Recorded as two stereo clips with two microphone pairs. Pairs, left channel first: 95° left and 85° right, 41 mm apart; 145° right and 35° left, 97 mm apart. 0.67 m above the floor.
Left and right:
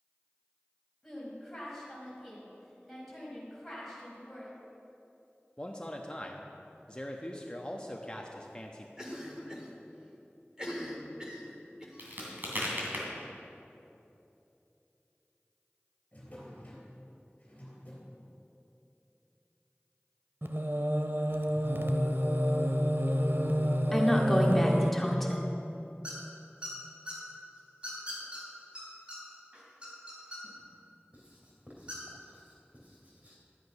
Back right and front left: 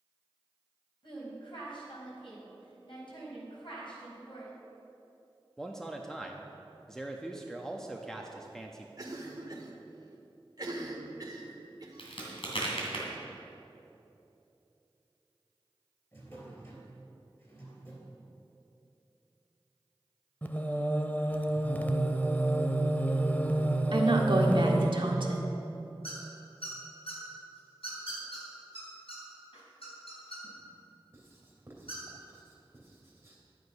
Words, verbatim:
Boone crashed on the table, then turned and crashed into the world. Once on a time, Zarathustra also cast his fancy... I'm not going back to Taunton.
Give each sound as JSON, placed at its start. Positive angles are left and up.
{"t": 1.0, "sound": "a woman speaking", "azimuth_deg": -175, "distance_m": 4.5}
{"t": 5.6, "sound": "a man speaking", "azimuth_deg": 140, "distance_m": 0.7}
{"t": 9.0, "sound": "a cough", "azimuth_deg": -10, "distance_m": 1.9}
{"t": 12.0, "sound": "a crack", "azimuth_deg": -125, "distance_m": 2.5}
{"t": 16.1, "sound": "a drawer", "azimuth_deg": 155, "distance_m": 3.5}
{"t": 20.4, "sound": "singing", "azimuth_deg": -75, "distance_m": 0.7}
{"t": 23.9, "sound": "a woman speaking", "azimuth_deg": 10, "distance_m": 1.6}
{"t": 26.0, "sound": "a squeak", "azimuth_deg": -145, "distance_m": 3.0}
{"t": 31.1, "sound": "writing", "azimuth_deg": -30, "distance_m": 3.0}